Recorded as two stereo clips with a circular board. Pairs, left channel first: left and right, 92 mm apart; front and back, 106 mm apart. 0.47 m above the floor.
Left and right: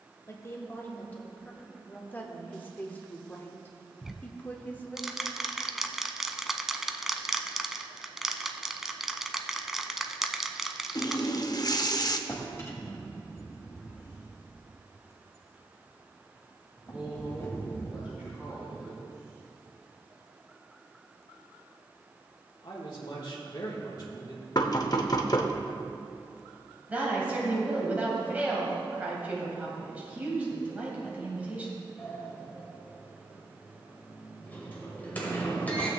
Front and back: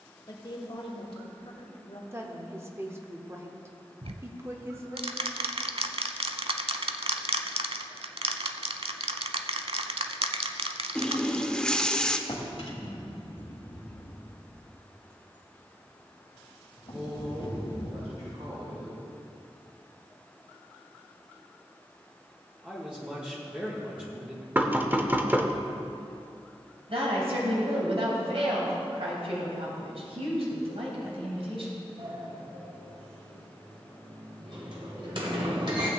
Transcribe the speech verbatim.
Like the embodiment of purpose. Well, suddenly his face grew bright. He put his lips... Cold hole? That's what you call it, is it? I was much, very much wounded. That I certainly will, without fail, cried Fyodor Pavlovitch, hugely delighted at the invitation.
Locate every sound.
0.3 s a woman speaking: 40° left, 1.6 m; by 2.0 s 5° left, 2.5 m
2.1 s a woman speaking: 140° left, 1.0 m
4.0 s ticking: 175° right, 0.6 m
10.9 s a running tap: 80° left, 0.5 m
12.3 s a drawer: 30° left, 1.7 m
16.9 s a woman speaking: 165° right, 4 m
22.6 s a man speaking: 105° left, 1.4 m
24.6 s knocking: 115° left, 0.7 m
26.9 s a woman speaking: 165° right, 2 m
32.0 s a sliding door: 160° left, 2.0 m